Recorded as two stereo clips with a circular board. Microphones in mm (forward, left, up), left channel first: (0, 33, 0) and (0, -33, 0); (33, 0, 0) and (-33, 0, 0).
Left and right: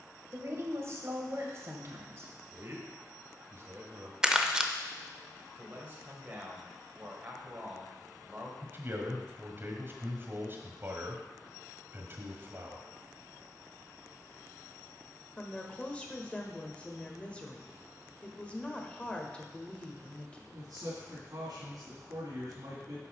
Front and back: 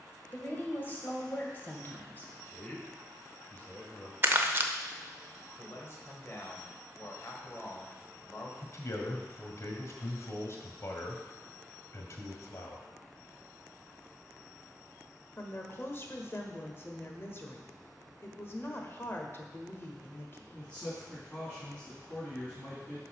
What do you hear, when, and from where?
0.3 s a woman speaking: 55° right, 2 m
2.5 s a man speaking: 60° right, 1.9 m
4.2 s crumpling: 165° right, 0.8 m
5.6 s a man speaking: 45° right, 2 m
8.6 s a man speaking: 40° right, 1.7 m
15.4 s a woman speaking: 25° left, 1.3 m
20.5 s a man speaking: 70° right, 3 m